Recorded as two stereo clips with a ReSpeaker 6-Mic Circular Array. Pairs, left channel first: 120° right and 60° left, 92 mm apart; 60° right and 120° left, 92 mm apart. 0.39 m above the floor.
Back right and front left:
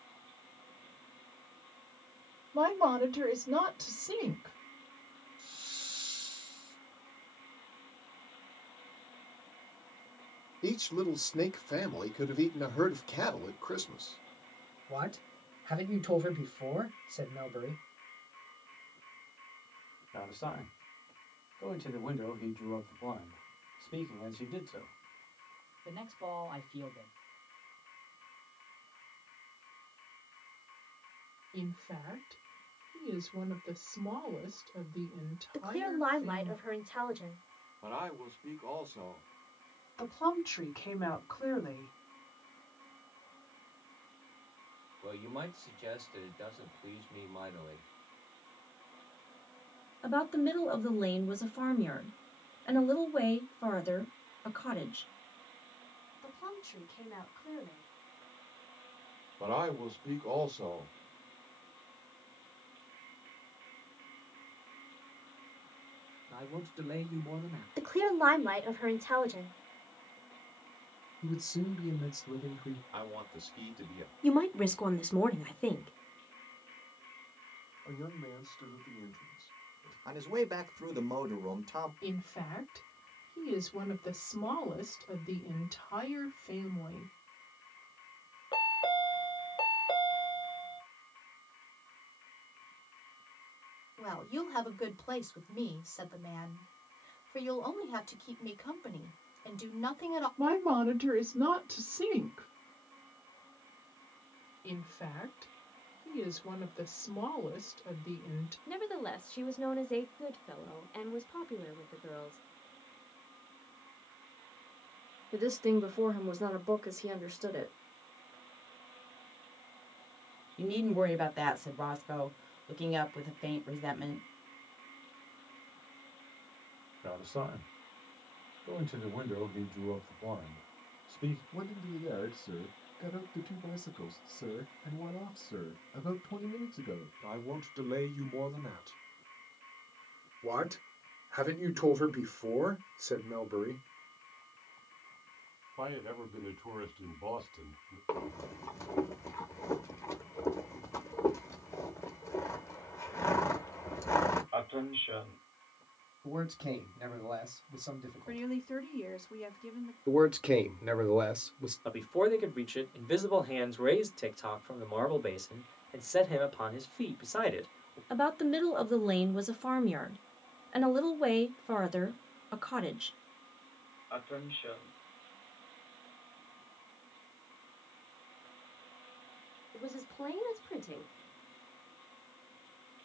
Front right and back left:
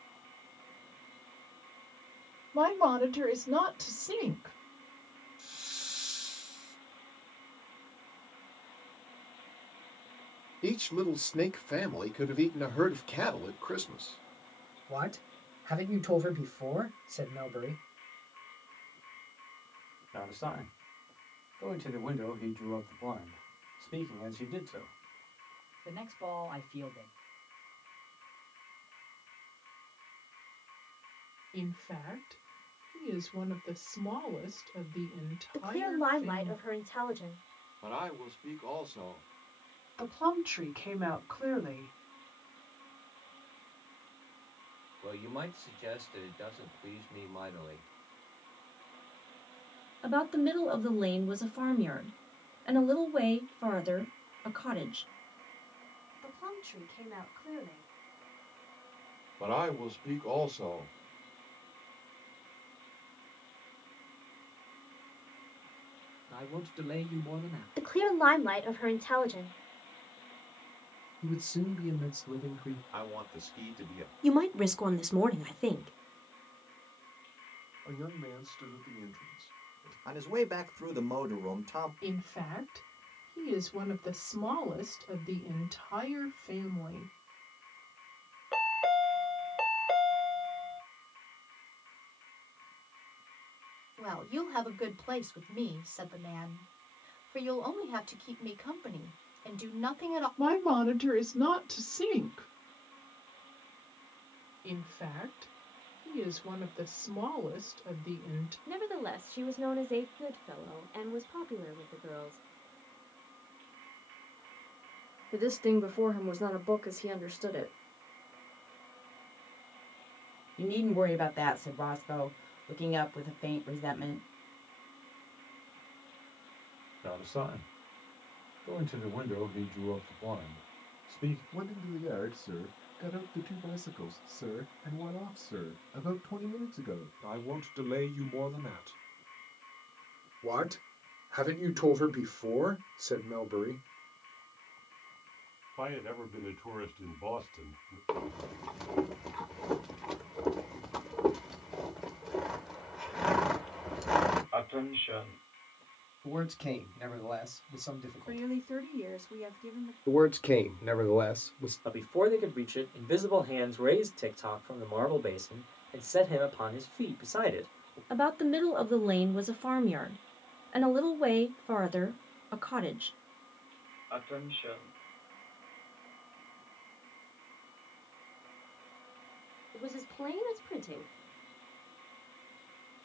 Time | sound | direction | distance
2.5 | a woman speaking | 75° left | 1.8 m
5.4 | a hiss | 35° left | 1.4 m
10.6 | a man speaking | 130° right | 1.2 m
14.9 | a man speaking | 75° left | 1.6 m
20.1 | a man speaking | 140° right | 2 m
25.9 | a man speaking | 65° left | 1.4 m
31.5 | a woman speaking | 35° left | 1.8 m
35.5 | a woman speaking | 10° right | 1.0 m
37.8 | a man speaking | 65° left | 1.1 m
40.0 | a woman speaking | 170° right | 2.5 m
45.0 | a man speaking | 70° left | 1.8 m
50.0 | a woman speaking | 165° right | 1.6 m
56.2 | a woman speaking | 170° right | 2.5 m
59.4 | a man speaking | 35° left | 1.5 m
66.3 | a man speaking | 50° left | 1.5 m
67.8 | a woman speaking | 10° left | 1.0 m
71.2 | a man speaking | 125° right | 1.8 m
72.9 | a man speaking | 50° left | 2 m
74.2 | a woman speaking | 160° right | 0.8 m
77.8 | a man speaking | 155° right | 1.9 m
80.0 | a man speaking | 80° left | 1.0 m
82.0 | a woman speaking | 165° right | 2 m
88.5 | a chime | 150° right | 0.7 m
94.0 | a woman speaking | 170° right | 1.9 m
100.4 | a woman speaking | 15° left | 0.9 m
104.6 | a woman speaking | 175° right | 1.7 m
108.7 | a woman speaking | 170° left | 0.9 m
115.3 | a woman speaking | 80° left | 1.4 m
120.6 | a woman speaking | 15° right | 1.2 m
127.0 | a man speaking | 65° left | 1.6 m
131.5 | a man speaking | 135° right | 1.6 m
137.2 | a man speaking | 75° left | 1.2 m
140.4 | a man speaking | 100° left | 1.2 m
145.8 | a man speaking | 45° left | 2 m
148.1 | breathing | 155° right | 0.8 m
154.5 | a man speaking | 55° left | 2.5 m
156.2 | a man speaking | 35° left | 2.5 m
158.3 | a woman speaking | 165° left | 1.2 m
160.1 | a man speaking | 10° right | 0.9 m
161.8 | a man speaking | 150° left | 1.2 m
168.1 | a woman speaking | 125° left | 0.8 m
174.1 | a man speaking | straight behind | 1.6 m
179.7 | a woman speaking | 90° right | 1.4 m